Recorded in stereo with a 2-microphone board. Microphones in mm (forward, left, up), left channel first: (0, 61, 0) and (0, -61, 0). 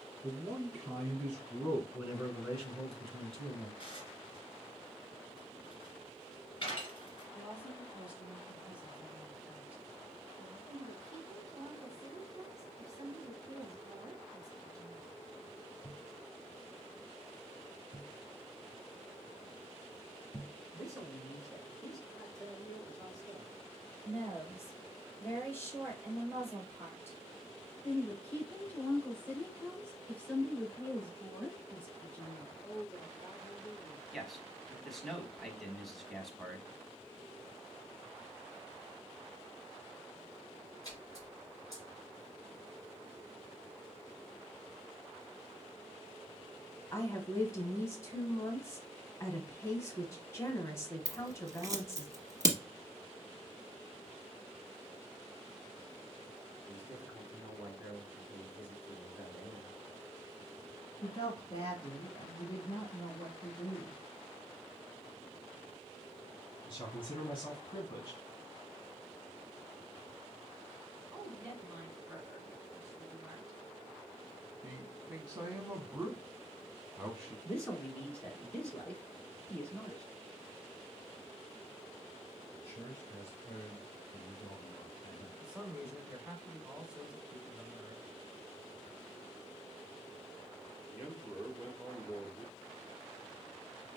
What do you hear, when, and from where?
0.2 s a man speaking: 5° left (ahead or behind), 3 m
1.9 s a man speaking: 5° left (ahead or behind), 2.5 m
3.8 s dishes clattering: 45° left (ahead or behind), 1.7 m
7.3 s a woman speaking: 10° right (ahead or behind), 1.4 m
10.7 s a woman speaking: 30° right (ahead or behind), 1.5 m
15.8 s a thud: 30° left (ahead or behind), 1.2 m
20.7 s a man speaking: centre (ahead or behind), 1.7 m
22.1 s a man speaking: 30° left (ahead or behind), 3.5 m
24.0 s a woman speaking: 20° left (ahead or behind), 3.5 m
27.8 s a woman speaking: 10° left (ahead or behind), 2.5 m
32.6 s a woman speaking: 30° left (ahead or behind), 2.5 m
34.1 s a man speaking: centre (ahead or behind), 1.2 m
40.8 s a splash: 30° left (ahead or behind), 3 m
46.9 s a woman speaking: 25° left (ahead or behind), 1.1 m
51.0 s scissors: 30° right (ahead or behind), 1.1 m
56.6 s a man speaking: 15° right (ahead or behind), 1.6 m
61.0 s a woman speaking: 35° left (ahead or behind), 2.5 m
66.6 s a man speaking: 30° left (ahead or behind), 2 m
71.1 s a woman speaking: centre (ahead or behind), 1.8 m
74.6 s a man speaking: 10° right (ahead or behind), 2 m
77.4 s a man speaking: 10° left (ahead or behind), 2 m
82.5 s a man speaking: 20° left (ahead or behind), 2.5 m
85.4 s a man speaking: 10° right (ahead or behind), 1.4 m
90.9 s a man speaking: 20° left (ahead or behind), 3 m